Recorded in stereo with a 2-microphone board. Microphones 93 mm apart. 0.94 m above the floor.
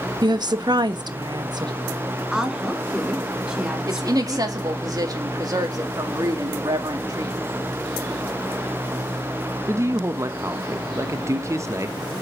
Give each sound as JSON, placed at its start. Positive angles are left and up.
{"t": 0.2, "sound": "a woman speaking", "side_deg": -50, "distance_m": 1.1}
{"t": 2.3, "sound": "a woman speaking", "side_deg": -10, "distance_m": 3.0}
{"t": 3.9, "sound": "a woman speaking", "side_deg": -40, "distance_m": 1.9}
{"t": 9.7, "sound": "a man speaking", "side_deg": -30, "distance_m": 0.6}